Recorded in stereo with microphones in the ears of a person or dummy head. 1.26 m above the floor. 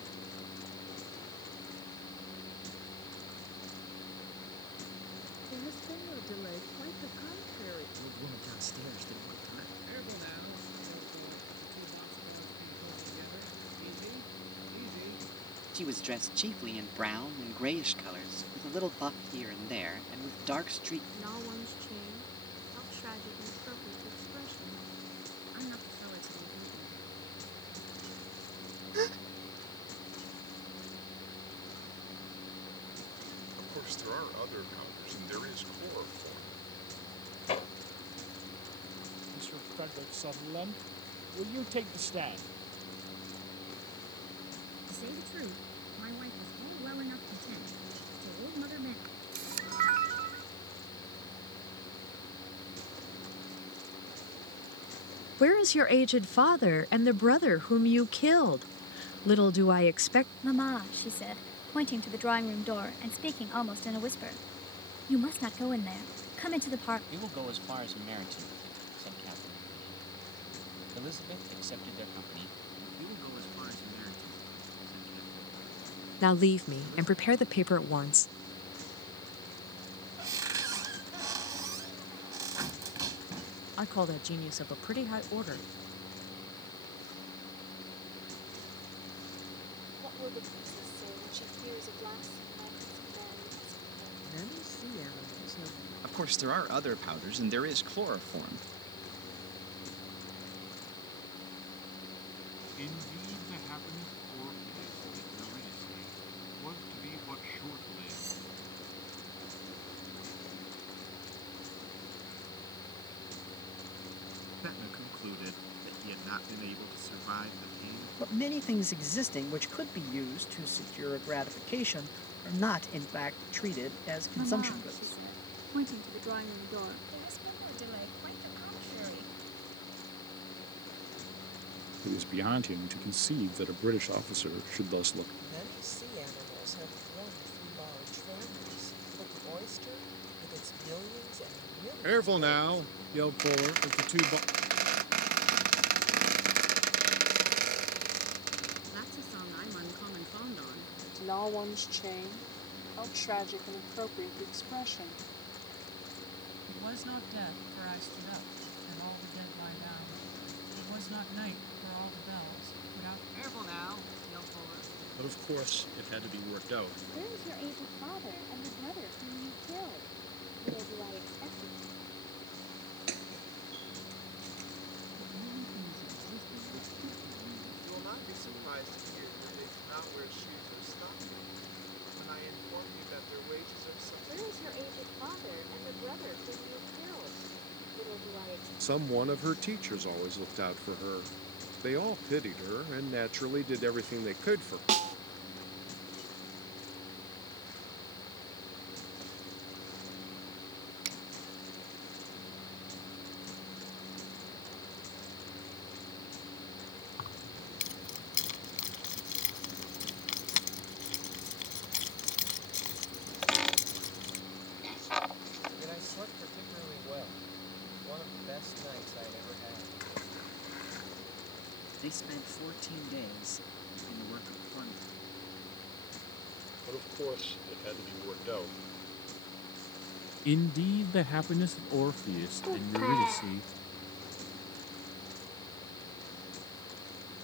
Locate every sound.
5.5 s a woman speaking: 20° left (ahead or behind)
8.0 s a man speaking: 80° right
9.9 s a man speaking: 80° right
15.7 s a man speaking: 5° right (ahead or behind)
21.1 s a woman speaking: 15° right (ahead or behind)
25.5 s a woman speaking: 85° right
28.9 s a gasp: 60° right (ahead or behind)
33.6 s a man speaking: 85° right
37.5 s hammering: 40° left (ahead or behind)
39.3 s a man speaking: 35° right (ahead or behind)
44.9 s a woman speaking: 70° right (ahead or behind)
49.0 s a camera shutter: 55° right (ahead or behind)
55.4 s a woman speaking: 70° left (ahead or behind)
60.4 s a woman speaking: 10° left (ahead or behind)
67.1 s a man speaking: 30° right (ahead or behind)
73.0 s a man speaking: 85° right
76.2 s a woman speaking: 80° left
80.2 s a cupboard door: 20° right (ahead or behind)
83.8 s a woman speaking: 80° left
90.0 s a woman speaking: 20° right (ahead or behind)
94.2 s a woman speaking: 20° left (ahead or behind)
96.0 s a man speaking: 70° right (ahead or behind)
102.8 s a man speaking: 5° left (ahead or behind)
108.1 s cutlery clinking: 20° right (ahead or behind)
114.6 s a man speaking: 90° right
118.2 s a man speaking: 20° left (ahead or behind)
124.3 s a woman speaking: 70° right (ahead or behind)
127.1 s a woman speaking: 85° right
132.0 s a man speaking: 50° right (ahead or behind)
135.4 s a woman speaking: 15° right (ahead or behind)
142.0 s a man speaking: 55° right (ahead or behind)
143.4 s a squeak: 55° right (ahead or behind)
148.9 s a woman speaking: 60° right (ahead or behind)
151.2 s a woman speaking: 25° left (ahead or behind)
156.7 s a woman speaking: 85° right
163.3 s a man speaking: 10° right (ahead or behind)
165.2 s a man speaking: 65° right (ahead or behind)
167.1 s a woman speaking: 5° left (ahead or behind)
170.7 s a crack: 65° right (ahead or behind)
175.2 s a man speaking: 65° right (ahead or behind)
177.8 s a woman speaking: 80° right
184.3 s a woman speaking: 25° right (ahead or behind)
188.8 s a man speaking: 50° right (ahead or behind)
194.9 s a snare drum: 40° right (ahead or behind)
201.1 s a finger snap: 85° right
207.2 s keys jangling: 50° left (ahead or behind)
213.4 s a squeak: centre (ahead or behind)
215.8 s a man speaking: 10° right (ahead or behind)
220.0 s a splash: 65° left (ahead or behind)
222.0 s a man speaking: 80° left
226.9 s a man speaking: 5° left (ahead or behind)
230.4 s a man speaking: 70° left (ahead or behind)
232.6 s a child speaking: centre (ahead or behind)